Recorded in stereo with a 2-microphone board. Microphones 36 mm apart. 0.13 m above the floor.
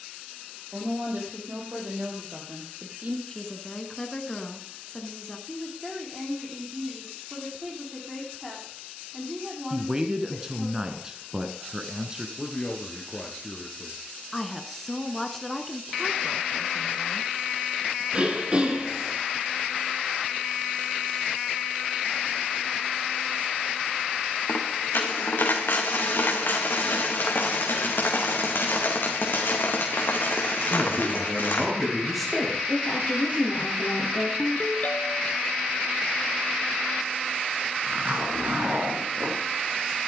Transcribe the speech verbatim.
Oh, no wonder she has no further noses of them. It seems she is a very clever girl, said Miyazaki. He was very angry indeed, for the pig was a great pet, and he had wanted... He waited until night, but her answer... Where's the elder? He cried furiously. I have so much that I can calculate for It's after looking at like a light bulb.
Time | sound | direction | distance
0.7 | a woman speaking | 55° right (ahead or behind) | 5 m
3.3 | a woman speaking | 20° left (ahead or behind) | 1.4 m
5.5 | a woman speaking | 15° right (ahead or behind) | 4.5 m
9.7 | a man speaking | 20° right (ahead or behind) | 1.2 m
12.4 | a man speaking | 15° left (ahead or behind) | 2.5 m
14.3 | a woman speaking | 5° left (ahead or behind) | 1.2 m
18.1 | throat clearing | 30° right (ahead or behind) | 2.5 m
24.5 | a dropped coin | 70° left (ahead or behind) | 3 m
30.7 | a man speaking | centre (ahead or behind) | 7.5 m
32.7 | a woman speaking | 35° left (ahead or behind) | 3.5 m
34.4 | a ringtone | 40° left (ahead or behind) | 1.4 m
37.9 | a zipper | 55° right (ahead or behind) | 6 m